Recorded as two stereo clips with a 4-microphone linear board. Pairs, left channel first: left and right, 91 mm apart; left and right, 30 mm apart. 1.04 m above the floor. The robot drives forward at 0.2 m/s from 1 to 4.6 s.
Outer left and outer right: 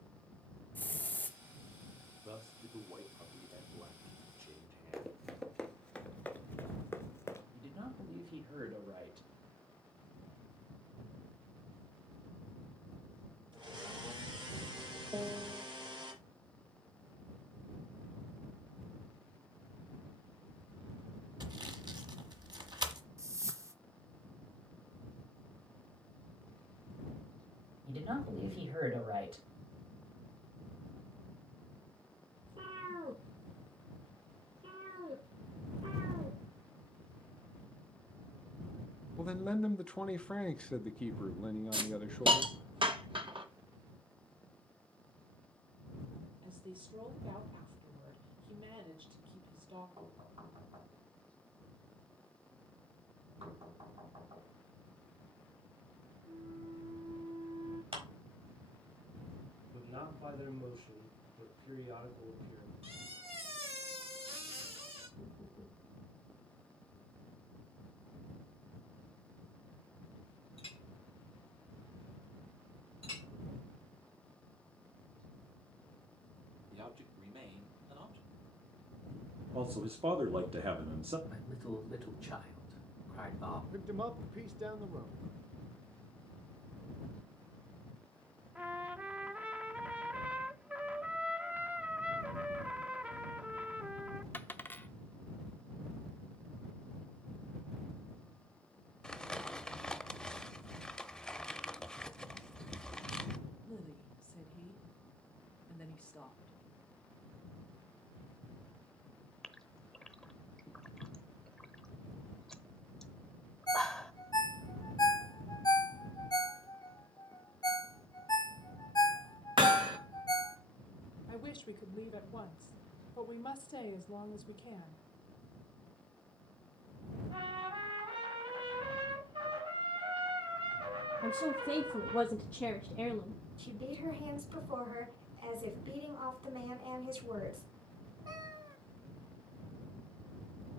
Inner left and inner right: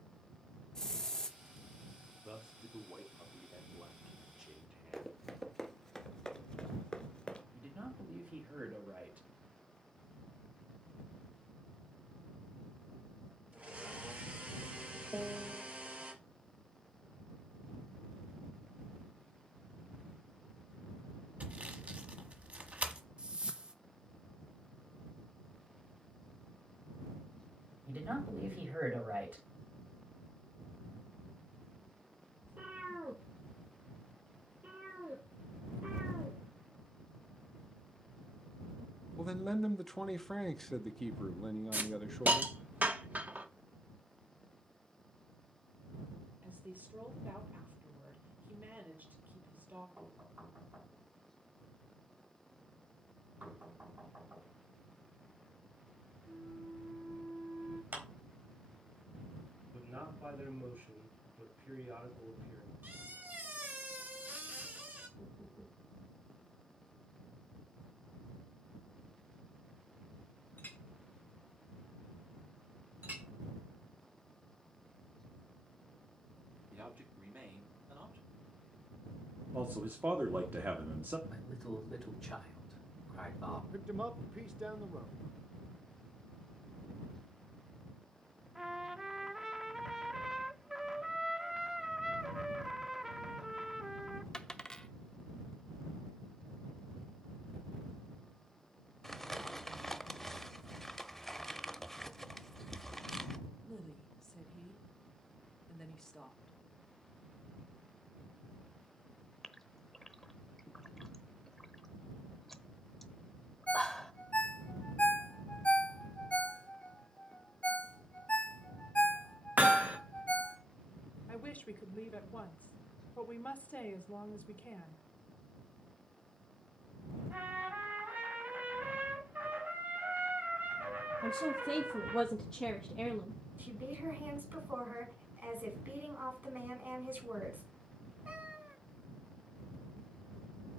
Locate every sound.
0.8 s a hiss: 20° left (ahead or behind), 0.8 m
2.2 s a man speaking: 30° right (ahead or behind), 1.9 m; by 5.2 s 25° right (ahead or behind), 2.5 m
4.9 s running footsteps: centre (ahead or behind), 1.3 m; by 7.4 s 30° left (ahead or behind), 1.1 m
7.5 s a man speaking: 55° right (ahead or behind), 2.5 m
13.5 s a blender: 55° right (ahead or behind), 3.5 m
15.1 s a piano: 30° right (ahead or behind), 0.9 m
21.4 s sawing: 50° right (ahead or behind), 1.3 m
23.2 s a whoosh: 30° right (ahead or behind), 0.6 m
27.9 s a man speaking: 75° right (ahead or behind), 6 m
32.4 s a cat meowing: 65° right (ahead or behind), 4 m
39.2 s a man speaking: 10° left (ahead or behind), 0.7 m
41.7 s a hiss: 60° right (ahead or behind), 0.9 m
46.4 s a woman speaking: 70° right (ahead or behind), 5 m
50.0 s knocking: 75° right (ahead or behind), 6 m
56.3 s a flute: 60° right (ahead or behind), 3.5 m
57.9 s a clap: 80° right, 4 m
59.7 s a man speaking: 70° right (ahead or behind), 5.5 m
62.8 s a squeak: 85° right, 2.5 m
65.2 s knocking: 45° left (ahead or behind), 2.0 m
70.6 s a clink: 80° left, 1.8 m
73.0 s a clink: 85° right, 4 m
76.7 s a man speaking: 70° right (ahead or behind), 3 m
79.5 s a man speaking: 85° right, 1.3 m
81.3 s a man speaking: 5° left (ahead or behind), 3 m
83.7 s a man speaking: 45° right (ahead or behind), 0.6 m
88.5 s a trumpet: 15° right (ahead or behind), 0.6 m
94.3 s a dropped coin: 20° left (ahead or behind), 0.8 m
99.0 s crumpling: 5° left (ahead or behind), 0.7 m
103.6 s a woman speaking: 10° left (ahead or behind), 1.7 m
109.4 s a gasp: 5° left (ahead or behind), 0.8 m
113.7 s a ringtone: 40° left (ahead or behind), 1.6 m
119.6 s hammering: 60° right (ahead or behind), 1.4 m
121.3 s a woman speaking: 55° left (ahead or behind), 1.1 m
127.3 s a trumpet: 80° right, 4.5 m
131.2 s a woman speaking: 15° left (ahead or behind), 1.3 m
133.6 s a woman speaking: 75° right (ahead or behind), 5 m
138.2 s a cat meowing: 45° right (ahead or behind), 1.0 m